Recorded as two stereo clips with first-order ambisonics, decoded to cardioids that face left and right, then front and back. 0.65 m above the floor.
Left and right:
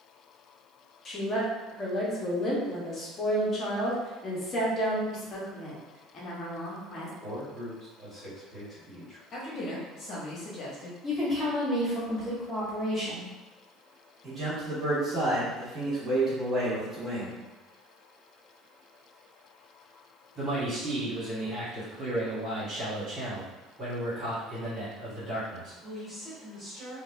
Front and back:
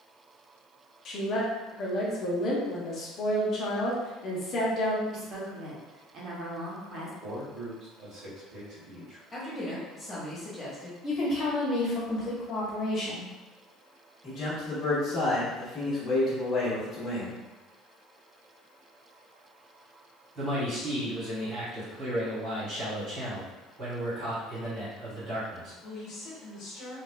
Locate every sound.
1.1 s a woman speaking: 35° left, 0.7 m
5.0 s a woman speaking: 135° left, 0.8 m
7.2 s a man speaking: 155° left, 1.7 m
9.3 s a woman speaking: 70° left, 0.9 m
11.0 s a woman speaking: 10° left, 1.3 m
14.2 s a man speaking: 40° right, 0.9 m
20.4 s a man speaking: 155° right, 1.7 m
25.8 s a woman speaking: 5° right, 1.0 m